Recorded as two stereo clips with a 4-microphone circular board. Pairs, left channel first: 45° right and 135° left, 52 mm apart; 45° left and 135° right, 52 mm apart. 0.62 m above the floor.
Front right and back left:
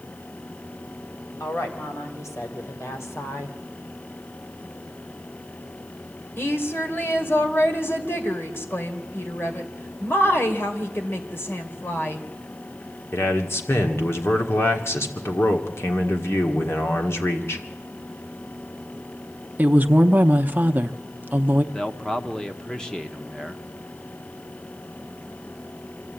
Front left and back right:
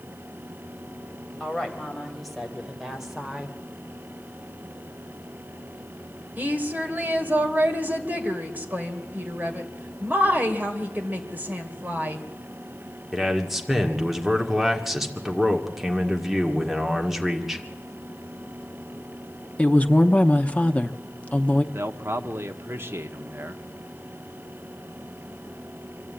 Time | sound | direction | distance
1.4 | a woman speaking | 40° right | 3 m
6.4 | a woman speaking | 80° right | 2.5 m
13.1 | a man speaking | 55° right | 1.8 m
19.6 | a woman speaking | 95° left | 0.7 m
21.7 | a man speaking | 120° right | 0.9 m